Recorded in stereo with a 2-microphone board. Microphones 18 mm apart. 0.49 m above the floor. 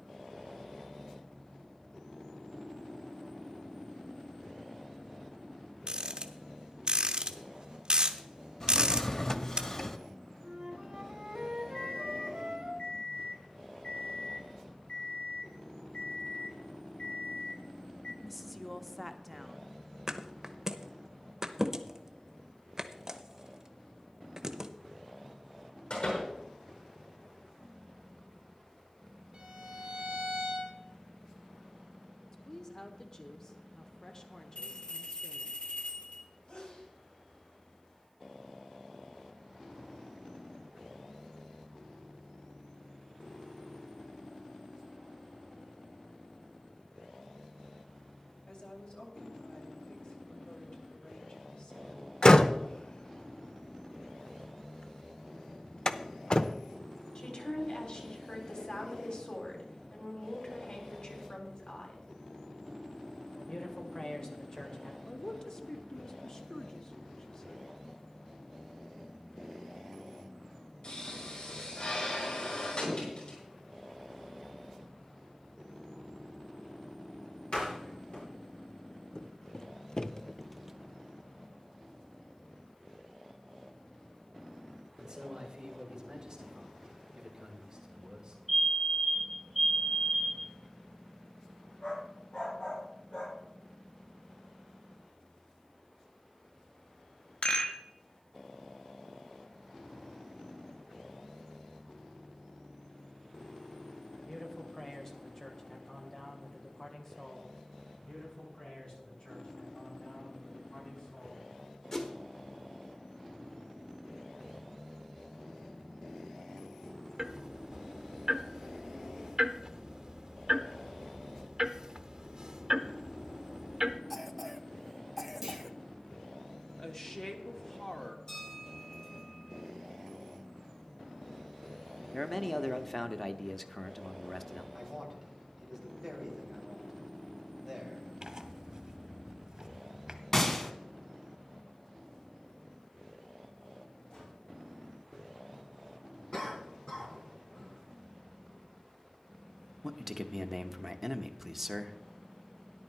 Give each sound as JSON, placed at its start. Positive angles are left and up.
{"t": 5.9, "sound": "a rattle", "side_deg": -45, "distance_m": 0.9}
{"t": 8.6, "sound": "a drawer", "side_deg": 25, "distance_m": 0.6}
{"t": 10.4, "sound": "a flute", "side_deg": -45, "distance_m": 1.7}
{"t": 11.7, "sound": "an alarm clock", "side_deg": 70, "distance_m": 3.5}
{"t": 18.2, "sound": "a woman speaking", "side_deg": 0, "distance_m": 0.7}
{"t": 20.1, "sound": "a thud", "side_deg": -25, "distance_m": 0.8}
{"t": 25.9, "sound": "a door slam", "side_deg": 70, "distance_m": 5.5}
{"t": 29.3, "sound": "a violin", "side_deg": -45, "distance_m": 4.5}
{"t": 32.3, "sound": "a woman speaking", "side_deg": 30, "distance_m": 1.1}
{"t": 34.5, "sound": "a bell", "side_deg": 70, "distance_m": 1.8}
{"t": 36.5, "sound": "a sneeze", "side_deg": 50, "distance_m": 3.0}
{"t": 48.5, "sound": "a woman speaking", "side_deg": 65, "distance_m": 3.0}
{"t": 52.2, "sound": "a door slam", "side_deg": 45, "distance_m": 0.6}
{"t": 57.1, "sound": "a woman speaking", "side_deg": 60, "distance_m": 2.5}
{"t": 63.4, "sound": "a man speaking", "side_deg": 40, "distance_m": 2.5}
{"t": 65.1, "sound": "a man speaking", "side_deg": 35, "distance_m": 0.9}
{"t": 70.8, "sound": "a pop", "side_deg": 65, "distance_m": 5.5}
{"t": 77.5, "sound": "a door slam", "side_deg": 65, "distance_m": 5.0}
{"t": 79.2, "sound": "footsteps", "side_deg": 40, "distance_m": 1.2}
{"t": 85.0, "sound": "a man speaking", "side_deg": -30, "distance_m": 3.5}
{"t": 88.5, "sound": "a fire alarm", "side_deg": 5, "distance_m": 5.5}
{"t": 91.8, "sound": "a dog barking", "side_deg": 60, "distance_m": 6.5}
{"t": 97.4, "sound": "a rattle", "side_deg": 65, "distance_m": 1.6}
{"t": 104.2, "sound": "a man speaking", "side_deg": 20, "distance_m": 2.0}
{"t": 108.0, "sound": "a man speaking", "side_deg": 55, "distance_m": 6.5}
{"t": 111.9, "sound": "a whoosh", "side_deg": 30, "distance_m": 1.6}
{"t": 117.2, "sound": "ticking", "side_deg": -35, "distance_m": 0.7}
{"t": 124.1, "sound": "a cough", "side_deg": 0, "distance_m": 0.8}
{"t": 125.4, "sound": "a clunk", "side_deg": -10, "distance_m": 5.5}
{"t": 126.8, "sound": "a woman speaking", "side_deg": 25, "distance_m": 1.4}
{"t": 128.3, "sound": "a bell", "side_deg": 40, "distance_m": 6.0}
{"t": 132.1, "sound": "a man speaking", "side_deg": 10, "distance_m": 0.7}
{"t": 134.7, "sound": "a man speaking", "side_deg": -5, "distance_m": 3.0}
{"t": 138.2, "sound": "tearing paper", "side_deg": -35, "distance_m": 1.1}
{"t": 140.3, "sound": "a gunshot", "side_deg": 20, "distance_m": 1.0}
{"t": 144.1, "sound": "a gunshot", "side_deg": 75, "distance_m": 7.5}
{"t": 146.3, "sound": "a cough", "side_deg": 40, "distance_m": 4.0}
{"t": 149.8, "sound": "a man speaking", "side_deg": -10, "distance_m": 0.7}